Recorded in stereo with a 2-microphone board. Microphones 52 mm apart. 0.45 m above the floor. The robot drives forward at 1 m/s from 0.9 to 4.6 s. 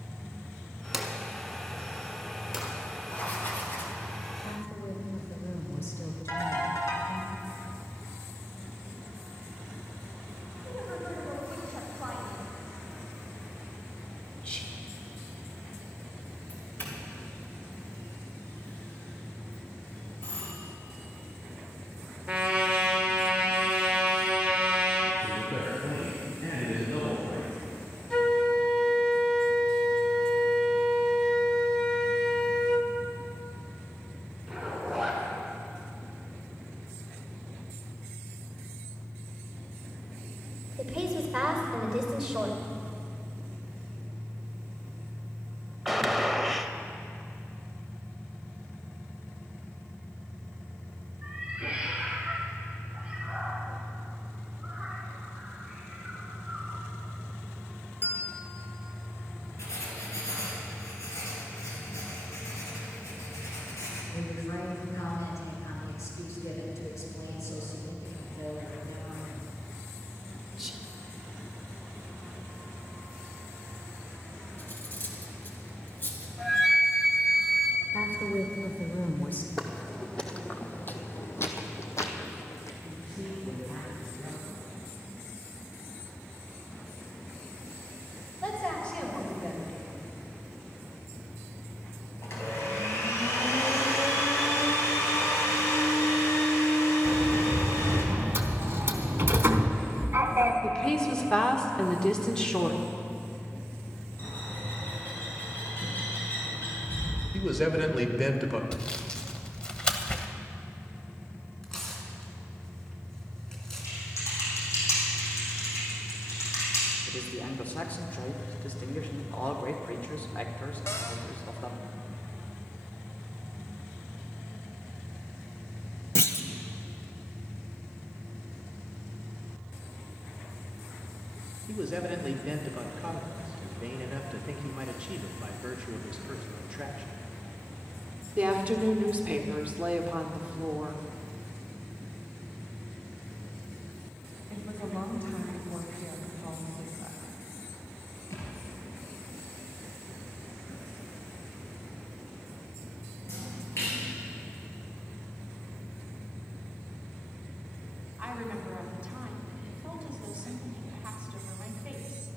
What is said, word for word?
The width of the room was still between them. The pace was fast and the distance short. When you're writing and commenting on the excuse given to explain so significant failure of the army. Half the width of the room was Let's ask him what we're gonna do. The pace was fast and the distance short. He was evidently bent upon. It is the Anglo-Saxon trait distinguishing all great preachers, actors, and authors of them. He was evidently bent upon conquest, and vain enough to think he might achieve it by virtue of his personal attraction. The afternoon newspapers lay upon the floor. It was a long time before Pierre could fall asleep. I remember at the time, it felt as though something had passed over my face.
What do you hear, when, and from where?
0.9 s a drawer: 10° right (ahead or behind), 1.6 m; by 2.7 s 5° right (ahead or behind), 3.5 m
3.1 s writing: 35° left (ahead or behind), 2.5 m; by 4.0 s 45° left (ahead or behind), 1.7 m
4.4 s a woman speaking: 55° left (ahead or behind), 2.0 m
6.3 s a ringtone: 85° left, 3 m
10.6 s a woman speaking: 25° left (ahead or behind), 2.5 m
14.4 s whispering: 20° left (ahead or behind), 2 m
16.5 s a doorbell: 45° left (ahead or behind), 3 m
22.3 s a trumpet: 15° right (ahead or behind), 1.7 m
25.2 s a man speaking: 70° left (ahead or behind), 3 m
28.1 s a flute: 15° left (ahead or behind), 0.8 m
34.5 s a zipper: centre (ahead or behind), 3.5 m
40.8 s a woman speaking: 10° right (ahead or behind), 2 m
45.9 s a gunshot: centre (ahead or behind), 0.8 m
51.2 s a cat meowing: 20° right (ahead or behind), 3 m
58.0 s a bell: 45° left (ahead or behind), 1.2 m
59.6 s writing: 75° left (ahead or behind), 4 m
64.1 s a woman speaking: 80° left, 5 m
70.6 s whispering: 5° right (ahead or behind), 1.5 m
74.6 s cutlery clinking: 40° left (ahead or behind), 1.7 m
76.4 s a flute: centre (ahead or behind), 1.4 m
77.9 s a woman speaking: 40° left (ahead or behind), 1.1 m
79.6 s footsteps: 5° left (ahead or behind), 1.2 m; by 82.7 s 75° left (ahead or behind), 1.4 m
82.8 s a man speaking: 35° left (ahead or behind), 3 m
88.4 s a woman speaking: 20° left (ahead or behind), 2.5 m
92.2 s a blender: 55° left (ahead or behind), 3 m
97.0 s a sliding door: 50° right (ahead or behind), 1.0 m
100.6 s a woman speaking: 15° left (ahead or behind), 1.1 m
104.2 s a bird: 40° left (ahead or behind), 5 m
107.3 s a man speaking: centre (ahead or behind), 1.2 m
108.7 s sawing: 15° left (ahead or behind), 1.0 m
111.6 s tearing paper: 10° left (ahead or behind), 2 m
113.8 s typing on a keyboard: 60° left (ahead or behind), 4 m
117.1 s a man speaking: 35° left (ahead or behind), 1.2 m
120.9 s a cupboard door: 65° left (ahead or behind), 0.8 m
126.2 s a clunk: 55° left (ahead or behind), 0.6 m
131.7 s a man speaking: 20° right (ahead or behind), 1.0 m
138.4 s a woman speaking: 30° right (ahead or behind), 1.1 m
144.5 s a woman speaking: 35° left (ahead or behind), 2 m
148.3 s a thud: 85° left, 3.5 m
153.3 s a splash: 55° left (ahead or behind), 6 m
158.2 s a woman speaking: 25° right (ahead or behind), 2.0 m